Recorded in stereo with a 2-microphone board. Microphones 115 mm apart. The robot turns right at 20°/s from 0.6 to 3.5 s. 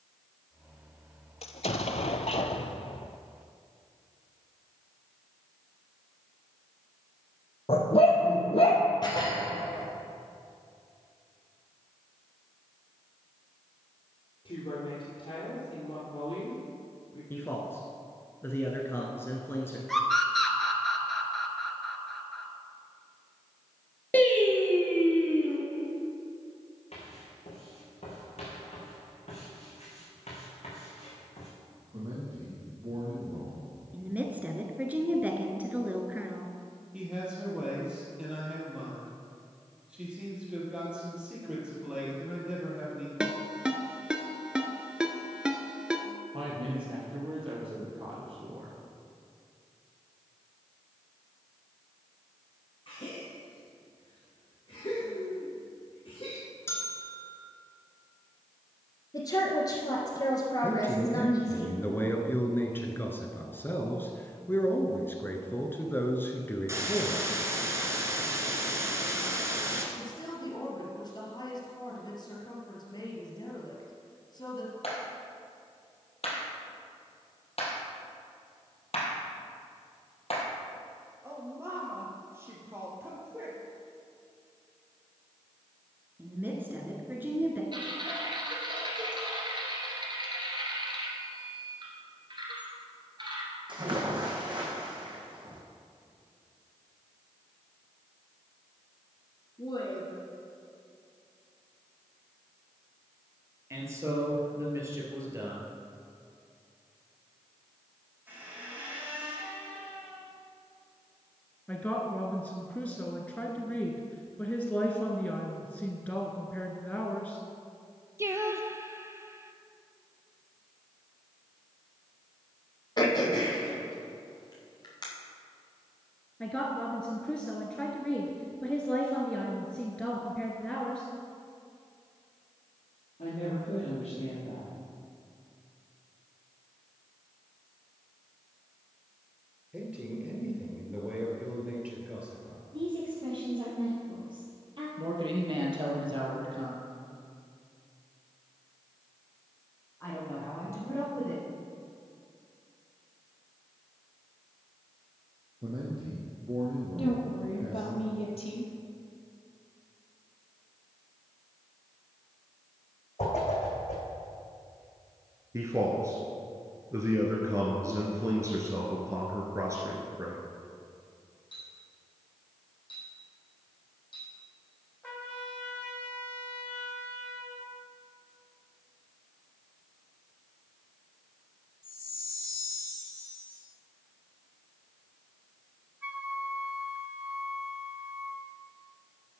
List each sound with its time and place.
1.4 s an explosion: 85° left, 0.6 m; by 3.2 s 120° left, 0.6 m
7.7 s a dog barking: 60° left (ahead or behind), 1.7 m
9.0 s dishes clattering: 40° left (ahead or behind), 1.7 m
14.4 s a woman speaking: 50° left (ahead or behind), 2.5 m
17.3 s a man speaking: 20° left (ahead or behind), 1.2 m
19.9 s a scream: centre (ahead or behind), 1.4 m
24.1 s singing: 15° left (ahead or behind), 2 m
26.9 s writing: 70° left (ahead or behind), 3 m
31.9 s a man speaking: 55° right (ahead or behind), 4 m
33.9 s a woman speaking: 15° right (ahead or behind), 1.2 m
36.9 s a man speaking: 10° right (ahead or behind), 3 m
43.2 s a ringtone: 10° right (ahead or behind), 0.8 m
46.3 s a man speaking: 55° right (ahead or behind), 2.5 m
52.9 s a gasp: 50° left (ahead or behind), 3.5 m
56.7 s a bell: 25° left (ahead or behind), 1.5 m
59.1 s a woman speaking: 35° left (ahead or behind), 1.6 m
60.6 s a man speaking: 20° left (ahead or behind), 1.2 m
66.7 s a hiss: 25° right (ahead or behind), 1.4 m
70.0 s a woman speaking: 35° left (ahead or behind), 2.5 m
74.8 s a clap: 65° left (ahead or behind), 2.5 m
81.2 s a woman speaking: 20° right (ahead or behind), 2.5 m
86.2 s a woman speaking: 15° right (ahead or behind), 1.7 m
87.7 s typing on a keyboard: 45° right (ahead or behind), 2 m
93.7 s a splash: 45° right (ahead or behind), 1.9 m
99.6 s a woman speaking: 35° left (ahead or behind), 3 m
103.7 s a man speaking: 25° right (ahead or behind), 2.5 m
108.3 s a squeak: 15° right (ahead or behind), 3 m
111.7 s a woman speaking: 15° left (ahead or behind), 1.1 m
118.2 s singing: 25° right (ahead or behind), 0.5 m
123.0 s throat clearing: 35° left (ahead or behind), 3 m
126.4 s a woman speaking: 10° left (ahead or behind), 1.3 m
133.2 s a woman speaking: 70° left (ahead or behind), 4 m
139.7 s a man speaking: 10° right (ahead or behind), 2.5 m
142.7 s a woman speaking: 45° right (ahead or behind), 3 m
145.0 s a man speaking: 45° right (ahead or behind), 2 m
150.0 s a woman speaking: 25° left (ahead or behind), 3.5 m
155.6 s a man speaking: 50° right (ahead or behind), 1.7 m
157.0 s a woman speaking: 60° left (ahead or behind), 3 m
163.2 s a whoosh: 80° left, 4 m
165.5 s a man speaking: 25° right (ahead or behind), 1.5 m
171.5 s a clink: 45° left (ahead or behind), 3 m
175.0 s a trumpet: 15° left (ahead or behind), 3 m
181.8 s a chime: 35° right (ahead or behind), 3 m
186.0 s a flute: 15° right (ahead or behind), 0.6 m